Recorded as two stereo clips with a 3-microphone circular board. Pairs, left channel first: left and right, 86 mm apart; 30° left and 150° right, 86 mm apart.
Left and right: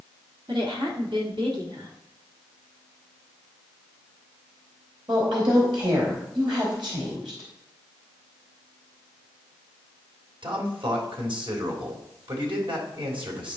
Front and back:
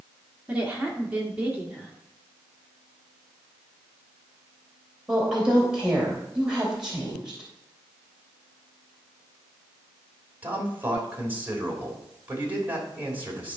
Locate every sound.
0.5 s a woman speaking: 80° right, 2 m
5.1 s a woman speaking: 70° right, 3 m
10.4 s a man speaking: 85° right, 3 m